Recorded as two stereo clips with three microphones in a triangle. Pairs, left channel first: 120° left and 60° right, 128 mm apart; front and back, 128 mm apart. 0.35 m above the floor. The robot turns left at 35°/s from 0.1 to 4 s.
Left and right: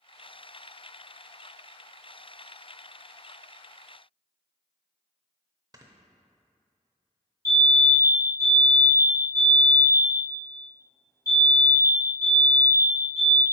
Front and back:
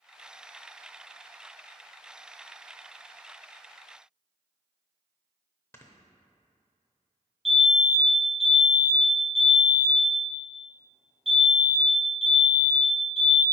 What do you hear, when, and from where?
5.7 s snoring: 45° right, 0.7 m
7.5 s a fire alarm: 95° left, 1.9 m